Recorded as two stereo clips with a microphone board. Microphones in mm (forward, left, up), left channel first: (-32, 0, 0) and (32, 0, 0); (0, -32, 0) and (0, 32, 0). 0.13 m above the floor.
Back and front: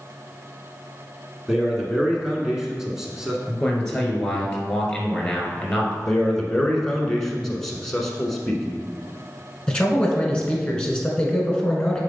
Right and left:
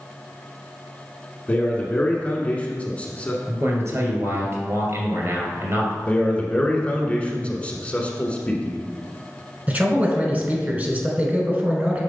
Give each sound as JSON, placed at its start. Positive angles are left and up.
{"t": 1.5, "sound": "a man speaking", "azimuth_deg": -70, "distance_m": 1.3}
{"t": 3.5, "sound": "a man speaking", "azimuth_deg": 100, "distance_m": 2.0}
{"t": 6.1, "sound": "a man speaking", "azimuth_deg": -110, "distance_m": 1.1}
{"t": 9.7, "sound": "a man speaking", "azimuth_deg": 120, "distance_m": 1.5}